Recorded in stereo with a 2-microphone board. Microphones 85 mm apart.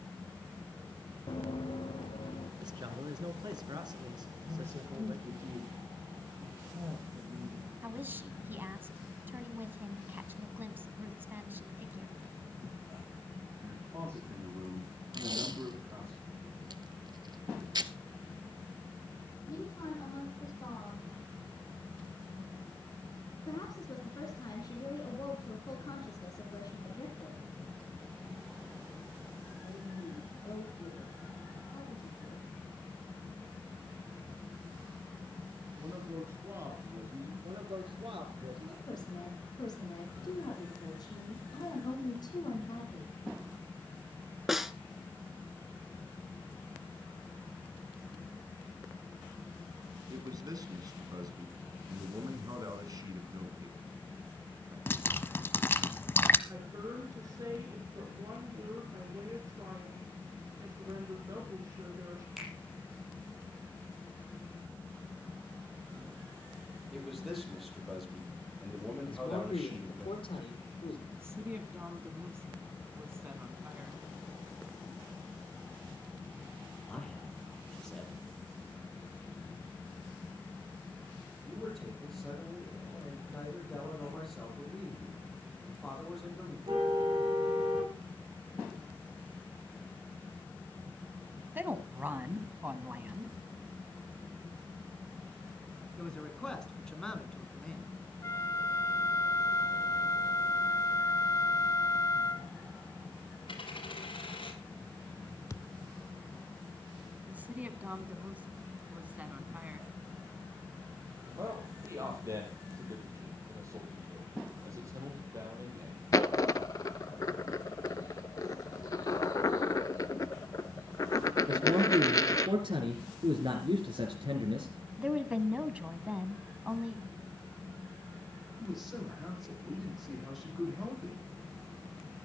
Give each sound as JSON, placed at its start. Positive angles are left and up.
{"t": 1.3, "sound": "running footsteps", "side_deg": 50, "distance_m": 0.9}
{"t": 2.6, "sound": "a man speaking", "side_deg": -50, "distance_m": 3.0}
{"t": 4.3, "sound": "a man speaking", "side_deg": -30, "distance_m": 6.5}
{"t": 7.8, "sound": "a woman speaking", "side_deg": -25, "distance_m": 1.3}
{"t": 13.6, "sound": "a man speaking", "side_deg": -25, "distance_m": 9.0}
{"t": 15.1, "sound": "tape being pulled", "side_deg": -55, "distance_m": 0.9}
{"t": 19.5, "sound": "a woman speaking", "side_deg": 40, "distance_m": 8.5}
{"t": 23.5, "sound": "a woman speaking", "side_deg": 50, "distance_m": 2.5}
{"t": 29.6, "sound": "a woman speaking", "side_deg": 45, "distance_m": 7.5}
{"t": 35.8, "sound": "a man speaking", "side_deg": -25, "distance_m": 3.5}
{"t": 37.4, "sound": "a man speaking", "side_deg": -65, "distance_m": 3.5}
{"t": 38.9, "sound": "a woman speaking", "side_deg": 50, "distance_m": 8.0}
{"t": 44.5, "sound": "a snare drum", "side_deg": -5, "distance_m": 0.8}
{"t": 50.1, "sound": "a man speaking", "side_deg": -45, "distance_m": 2.5}
{"t": 54.9, "sound": "dripping", "side_deg": 25, "distance_m": 0.9}
{"t": 56.5, "sound": "a woman speaking", "side_deg": -40, "distance_m": 3.5}
{"t": 62.4, "sound": "a finger snap", "side_deg": -5, "distance_m": 6.5}
{"t": 66.9, "sound": "a man speaking", "side_deg": 0, "distance_m": 7.0}
{"t": 69.1, "sound": "a man speaking", "side_deg": 80, "distance_m": 7.0}
{"t": 71.1, "sound": "a woman speaking", "side_deg": -25, "distance_m": 1.5}
{"t": 76.9, "sound": "a man speaking", "side_deg": 5, "distance_m": 5.5}
{"t": 81.4, "sound": "a man speaking", "side_deg": 5, "distance_m": 7.5}
{"t": 86.7, "sound": "a car horn", "side_deg": -55, "distance_m": 7.0}
{"t": 91.5, "sound": "a woman speaking", "side_deg": -20, "distance_m": 1.2}
{"t": 96.0, "sound": "a man speaking", "side_deg": 5, "distance_m": 2.5}
{"t": 98.2, "sound": "a flute", "side_deg": 35, "distance_m": 0.6}
{"t": 103.5, "sound": "a dropped coin", "side_deg": 70, "distance_m": 6.0}
{"t": 105.5, "sound": "a thud", "side_deg": 35, "distance_m": 0.7}
{"t": 107.3, "sound": "a woman speaking", "side_deg": -20, "distance_m": 1.8}
{"t": 111.4, "sound": "a man speaking", "side_deg": -35, "distance_m": 6.0}
{"t": 116.1, "sound": "a dropped coin", "side_deg": 40, "distance_m": 0.6}
{"t": 121.5, "sound": "a man speaking", "side_deg": -65, "distance_m": 2.5}
{"t": 125.0, "sound": "a woman speaking", "side_deg": -15, "distance_m": 1.3}
{"t": 128.6, "sound": "a man speaking", "side_deg": 0, "distance_m": 9.0}